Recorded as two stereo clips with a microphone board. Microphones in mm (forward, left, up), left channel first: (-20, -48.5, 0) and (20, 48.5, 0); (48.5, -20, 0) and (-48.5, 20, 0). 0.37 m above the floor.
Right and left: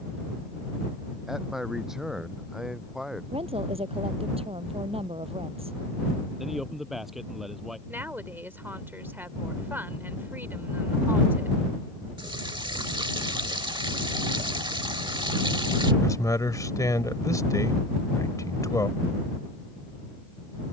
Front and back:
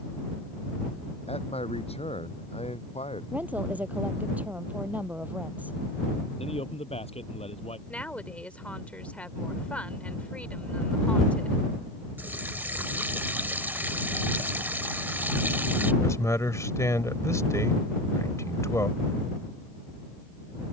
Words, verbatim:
At my return, I inquired. Rental is a collective term for a number of rents. Then he opened the basket and let his wife. Nowadays, haunters have more fun and freedom than the haunted. This matters stand at this date, nineteen twelve.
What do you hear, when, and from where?
1.3 s a man speaking: 20° right
3.3 s a woman speaking: 85° left
6.4 s a man speaking: 20° right
7.9 s a woman speaking: 35° left
12.2 s a running tap: 90° left
16.0 s a man speaking: 70° right